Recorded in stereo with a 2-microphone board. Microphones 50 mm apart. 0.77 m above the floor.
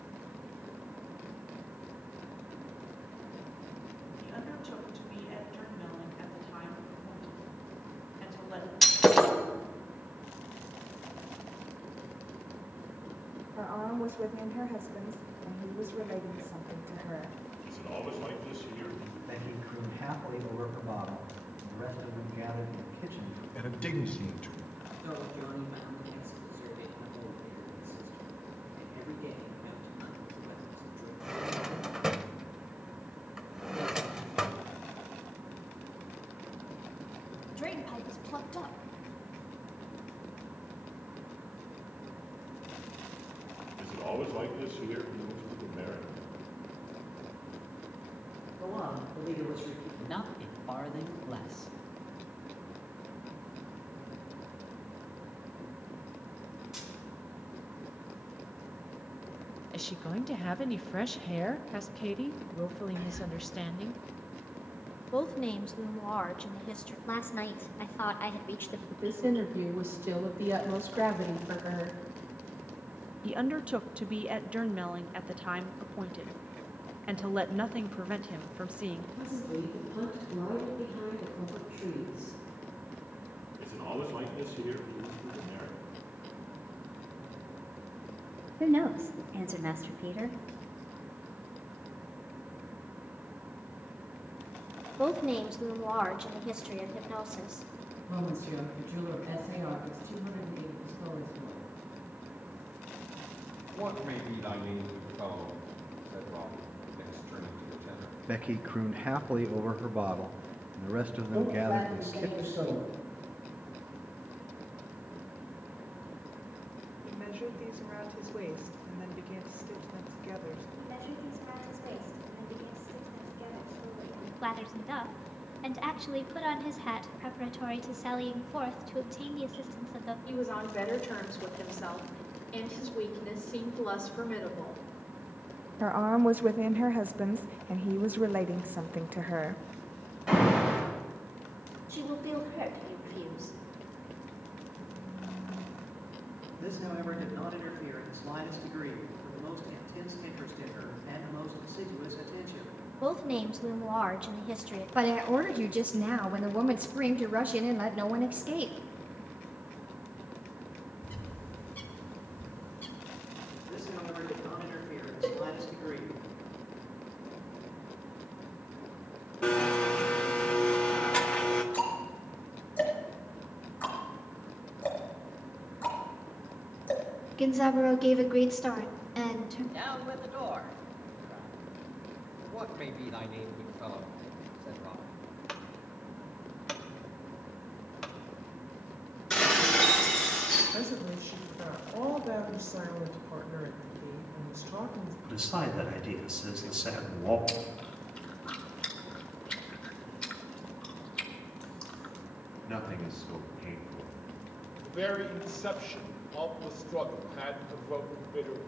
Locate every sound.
4.2 s a woman speaking: 5° left (ahead or behind), 4.5 m
8.8 s breaking glass: centre (ahead or behind), 1.8 m
13.6 s a woman speaking: 55° right (ahead or behind), 2.5 m
17.6 s a man speaking: 5° left (ahead or behind), 4 m
19.3 s a man speaking: 55° right (ahead or behind), 5 m
23.6 s a man speaking: 25° left (ahead or behind), 1.3 m
25.0 s a man speaking: 50° right (ahead or behind), 7 m
31.2 s a drawer: 15° right (ahead or behind), 0.7 m
37.5 s a woman speaking: 20° left (ahead or behind), 1.6 m
43.8 s a man speaking: 35° right (ahead or behind), 1.9 m
48.6 s a man speaking: 30° right (ahead or behind), 3.5 m
50.0 s a man speaking: 10° left (ahead or behind), 1.7 m
56.7 s a camera shutter: 10° right (ahead or behind), 3.5 m
59.7 s a woman speaking: 10° left (ahead or behind), 0.7 m
63.0 s whispering: 60° right (ahead or behind), 1.7 m
65.1 s a woman speaking: 20° left (ahead or behind), 0.7 m
67.1 s a woman speaking: 50° left (ahead or behind), 0.9 m
68.9 s a woman speaking: 55° right (ahead or behind), 2.5 m
73.2 s a woman speaking: 25° right (ahead or behind), 0.6 m
79.2 s a woman speaking: 30° right (ahead or behind), 8 m
83.6 s a man speaking: 45° right (ahead or behind), 7 m
88.6 s a woman speaking: 45° right (ahead or behind), 1.2 m
95.0 s a woman speaking: 15° right (ahead or behind), 1.4 m
98.1 s a woman speaking: 75° right (ahead or behind), 4 m
103.7 s a man speaking: 60° right (ahead or behind), 3 m
108.3 s a man speaking: 25° right (ahead or behind), 0.8 m
111.3 s a man speaking: 75° right (ahead or behind), 5 m
117.0 s a woman speaking: 30° right (ahead or behind), 1.6 m
120.8 s a woman speaking: 75° right (ahead or behind), 6.5 m
124.4 s a woman speaking: 5° right (ahead or behind), 0.8 m
130.2 s a woman speaking: 25° left (ahead or behind), 2.5 m
135.8 s a woman speaking: 35° right (ahead or behind), 0.6 m
140.3 s an alarm: 15° right (ahead or behind), 5.5 m
141.9 s a woman speaking: 70° right (ahead or behind), 2.5 m
144.8 s a phone buzzing: 15° right (ahead or behind), 6.5 m
146.6 s a man speaking: 70° right (ahead or behind), 6 m
153.0 s a woman speaking: 20° right (ahead or behind), 1.0 m
154.9 s a woman speaking: 30° right (ahead or behind), 0.8 m
161.0 s a bird: 40° left (ahead or behind), 1.6 m
163.7 s a man speaking: centre (ahead or behind), 8 m
165.2 s a cowbell: centre (ahead or behind), 1.3 m
169.4 s a blender: 20° left (ahead or behind), 1.2 m
171.7 s ticking: 35° left (ahead or behind), 4 m
177.4 s a woman speaking: 5° left (ahead or behind), 1.4 m
179.7 s a man speaking: 35° right (ahead or behind), 1.8 m
182.5 s a man speaking: 20° right (ahead or behind), 1.6 m
185.5 s a clunk: 10° left (ahead or behind), 1.3 m
189.3 s dishes clattering: 15° left (ahead or behind), 7 m
190.7 s a woman speaking: 75° right (ahead or behind), 3.5 m
195.2 s a man speaking: 15° right (ahead or behind), 4 m
197.5 s chewing: 20° left (ahead or behind), 1.6 m
202.7 s a man speaking: 10° right (ahead or behind), 4 m
204.8 s a man speaking: 10° left (ahead or behind), 2 m